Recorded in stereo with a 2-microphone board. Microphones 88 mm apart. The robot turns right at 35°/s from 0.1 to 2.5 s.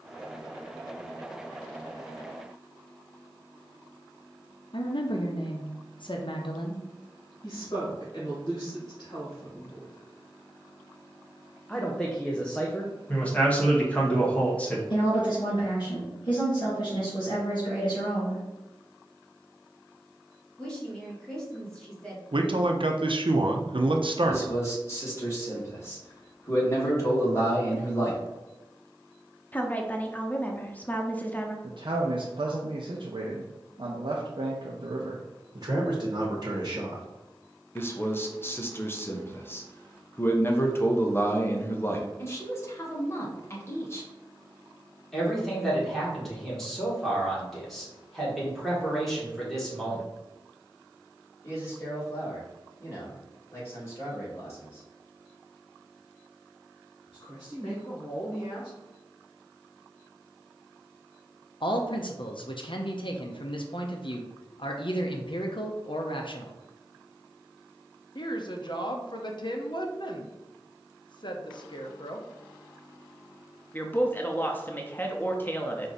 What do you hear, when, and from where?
4.7 s a woman speaking: 65° left (ahead or behind), 0.5 m
7.4 s a woman speaking: 45° left (ahead or behind), 1.9 m
11.7 s a man speaking: 10° left (ahead or behind), 0.6 m
13.1 s a man speaking: 15° left (ahead or behind), 1.3 m
14.9 s a woman speaking: 55° left (ahead or behind), 2 m
20.6 s a woman speaking: 10° left (ahead or behind), 1.8 m
22.3 s a man speaking: 70° right (ahead or behind), 0.6 m
24.3 s a man speaking: 30° left (ahead or behind), 1.8 m
29.5 s a woman speaking: 15° left (ahead or behind), 0.7 m
31.6 s a man speaking: 65° right (ahead or behind), 0.6 m
35.5 s a man speaking: 55° right (ahead or behind), 1.0 m
37.8 s a man speaking: 25° left (ahead or behind), 0.6 m
42.2 s a woman speaking: 30° left (ahead or behind), 1.3 m
45.1 s a man speaking: 5° left (ahead or behind), 1.8 m
51.4 s a man speaking: 30° left (ahead or behind), 2 m
57.1 s a man speaking: 50° left (ahead or behind), 1.4 m
61.6 s a man speaking: 65° left (ahead or behind), 0.5 m
68.2 s a woman speaking: 60° left (ahead or behind), 0.7 m
73.7 s a woman speaking: 20° left (ahead or behind), 0.5 m